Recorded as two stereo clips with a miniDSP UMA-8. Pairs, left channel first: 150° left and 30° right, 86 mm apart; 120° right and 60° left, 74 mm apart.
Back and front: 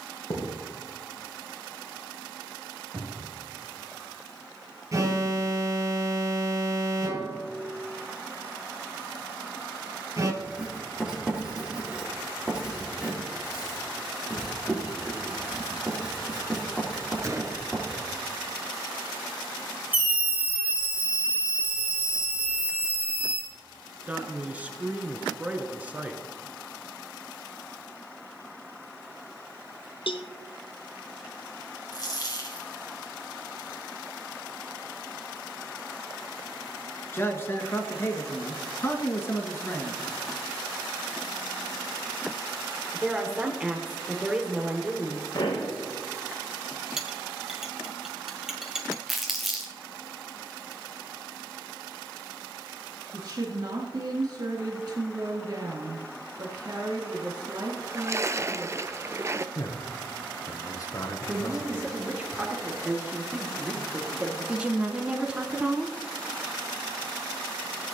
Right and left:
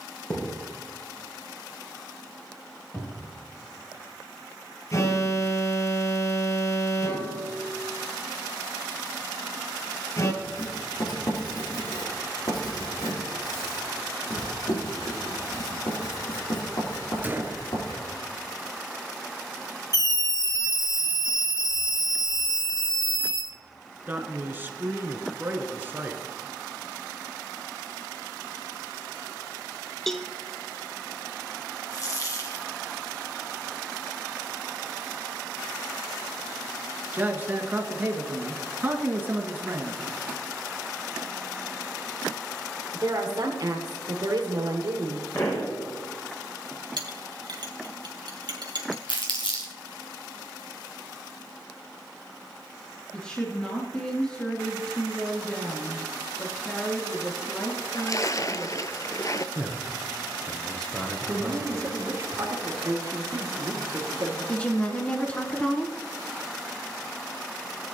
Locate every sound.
0.3 s a thud: 170° right, 4.5 m
2.9 s a cupboard door: 60° right, 5 m
4.9 s an alarm: 75° right, 1.6 m
10.4 s writing: 110° right, 4.5 m
17.2 s a gunshot: 10° left, 0.9 m
19.9 s a scream: 100° right, 1.9 m
24.1 s a man speaking: 25° left, 1.3 m
30.1 s a cowbell: 155° left, 0.7 m
31.9 s a dropped coin: 165° right, 2.5 m
37.1 s a man speaking: 110° left, 1.7 m
42.9 s a woman speaking: 45° left, 2.5 m
45.3 s a pop: 175° right, 4.5 m
47.0 s a clink: 50° left, 2.5 m
49.1 s crumpling: 120° right, 1.9 m
53.1 s a woman speaking: 45° right, 2.5 m
57.7 s a splash: 85° right, 0.5 m
59.5 s a man speaking: 160° left, 1.4 m
61.3 s a man speaking: 30° left, 2.5 m
64.5 s a woman speaking: 85° right, 1.1 m